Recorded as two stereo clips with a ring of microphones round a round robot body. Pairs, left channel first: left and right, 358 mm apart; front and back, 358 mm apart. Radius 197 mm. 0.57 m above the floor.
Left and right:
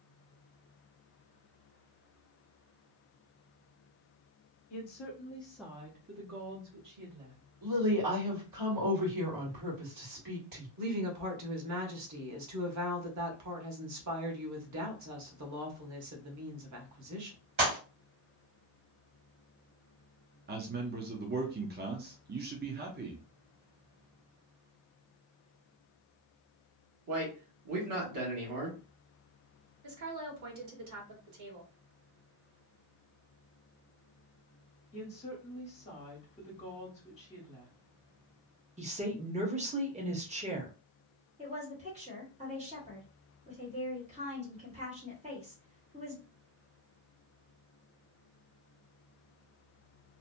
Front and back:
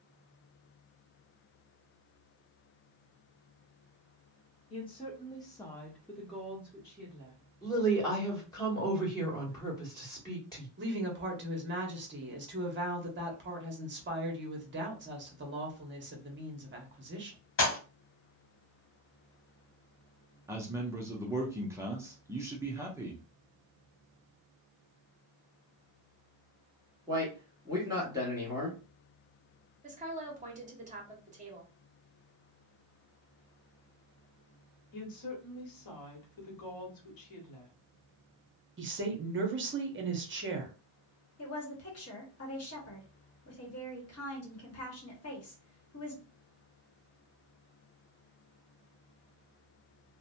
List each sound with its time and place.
4.7 s a woman speaking: 70° left, 1.0 m; by 7.4 s 95° right, 1.5 m
7.6 s a woman speaking: 80° right, 1.6 m
10.8 s a woman speaking: 125° right, 1.1 m
17.6 s a pop: 45° right, 1.5 m
20.5 s a man speaking: 105° right, 0.6 m
27.1 s a man speaking: 100° right, 1.3 m
29.8 s a woman speaking: 115° right, 1.4 m
34.9 s a woman speaking: 20° left, 1.1 m
38.8 s a woman speaking: 150° right, 0.8 m
41.4 s a woman speaking: 25° right, 1.3 m